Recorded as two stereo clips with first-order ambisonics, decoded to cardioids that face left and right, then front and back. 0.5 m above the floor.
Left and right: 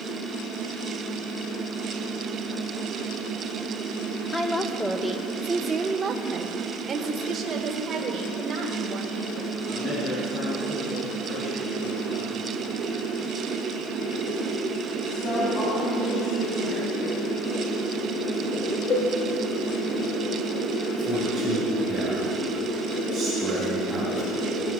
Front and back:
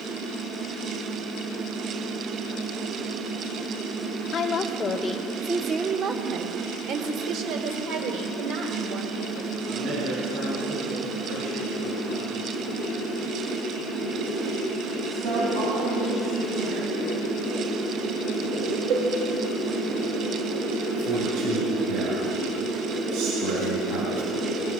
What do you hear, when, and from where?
4.3 s a woman speaking: 20° left, 0.9 m; by 9.6 s 150° right, 3 m
9.7 s a man speaking: 135° left, 8 m
15.1 s a woman speaking: 155° left, 5 m
18.9 s a cowbell: 145° left, 2.5 m
21.0 s a man speaking: 165° left, 4 m